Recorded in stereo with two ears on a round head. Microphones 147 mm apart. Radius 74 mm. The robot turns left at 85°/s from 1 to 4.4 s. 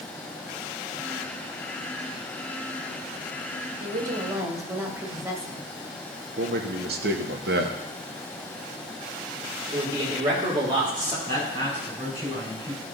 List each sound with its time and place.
3.8 s a woman speaking: 110° right, 1.3 m; by 5.7 s 165° right, 1.3 m
6.4 s a man speaking: 65° right (ahead or behind), 1.1 m
9.7 s a man speaking: 25° right (ahead or behind), 3 m
11.3 s a man speaking: 45° right (ahead or behind), 5 m